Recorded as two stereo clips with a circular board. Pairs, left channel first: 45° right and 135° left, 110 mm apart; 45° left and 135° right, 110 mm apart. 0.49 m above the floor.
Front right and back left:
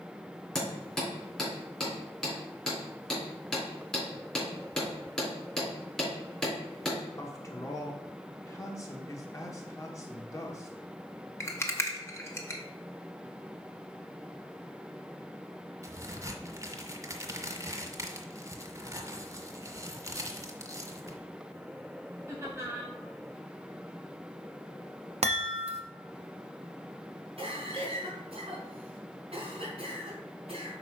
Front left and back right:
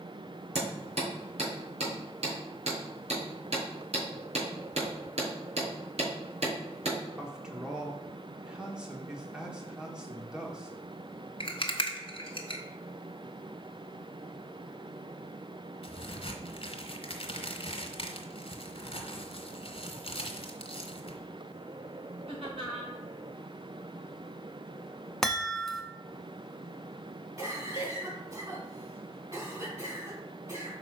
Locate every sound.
0.6 s hammering: 130° right, 4 m
7.2 s a man speaking: 60° right, 1.3 m
11.4 s a rattle: 15° left, 1.1 m
15.8 s a crack: 75° left, 1.1 m
22.3 s laughter: 160° right, 3 m
25.2 s a chime: 130° left, 0.9 m
27.4 s a cough: 165° left, 4 m